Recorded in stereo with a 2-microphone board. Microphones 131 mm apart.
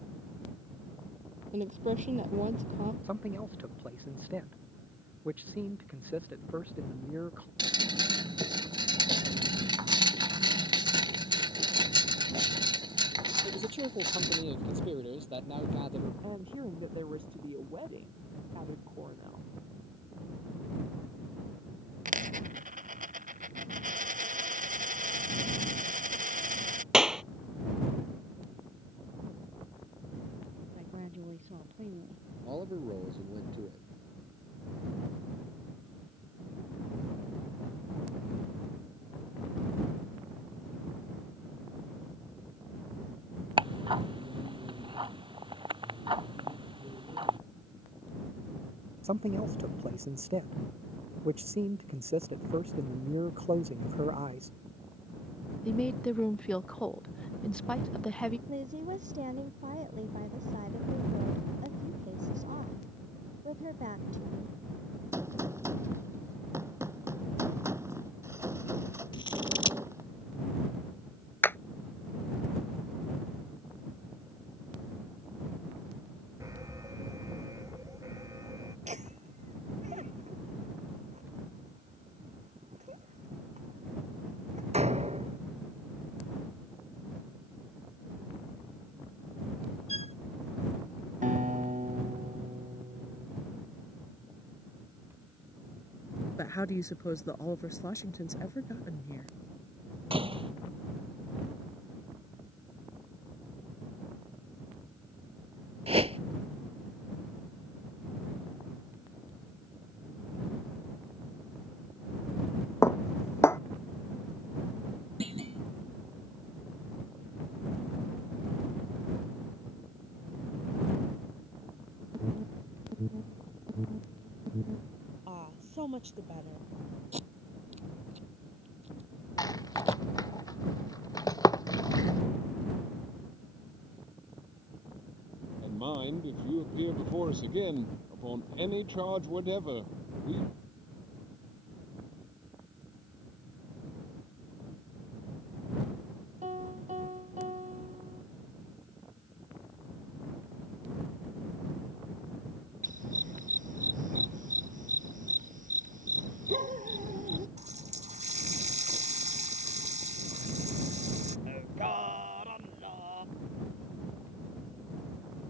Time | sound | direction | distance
1.5 | a woman speaking | 65° right (ahead or behind) | ?
3.0 | a man speaking | 15° right (ahead or behind) | ?
7.6 | dripping | 35° right (ahead or behind) | ?
13.4 | a man speaking | 45° right (ahead or behind) | ?
16.2 | a woman speaking | 40° right (ahead or behind) | ?
22.1 | a dropped coin | 90° right | ?
26.9 | a clap | 5° right (ahead or behind) | ?
30.8 | a woman speaking | 60° right (ahead or behind) | ?
32.5 | a man speaking | 35° right (ahead or behind) | ?
43.6 | ticking | 40° right (ahead or behind) | ?
49.0 | a man speaking | 50° right (ahead or behind) | ?
55.6 | a woman speaking | 5° left (ahead or behind) | ?
58.5 | a woman speaking | 70° right (ahead or behind) | ?
65.1 | a gunshot | 20° right (ahead or behind) | ?
69.1 | scissors | 40° left (ahead or behind) | ?
71.4 | a clap | 15° left (ahead or behind) | ?
76.4 | an alarm | 25° right (ahead or behind) | ?
78.9 | laughter | 65° right (ahead or behind) | ?
84.7 | a door slam | 55° right (ahead or behind) | ?
89.9 | a violin | 55° right (ahead or behind) | ?
91.2 | a guitar | 80° right | ?
96.4 | a woman speaking | 25° left (ahead or behind) | ?
100.1 | a door slam | 45° right (ahead or behind) | ?
105.9 | a whoosh | 50° right (ahead or behind) | ?
112.8 | dishes clattering | 20° left (ahead or behind) | ?
115.2 | a clunk | 50° right (ahead or behind) | ?
122.1 | an alarm | 30° right (ahead or behind) | ?
125.3 | a woman speaking | 55° right (ahead or behind) | ?
127.1 | tape being pulled | 55° right (ahead or behind) | ?
129.4 | a rattle | 30° left (ahead or behind) | ?
135.6 | a man speaking | 40° right (ahead or behind) | ?
146.4 | a piano | 70° right (ahead or behind) | ?
152.8 | a dog barking | 85° right | ?
157.6 | a running tap | 60° right (ahead or behind) | ?
161.5 | singing | 75° right (ahead or behind) | ?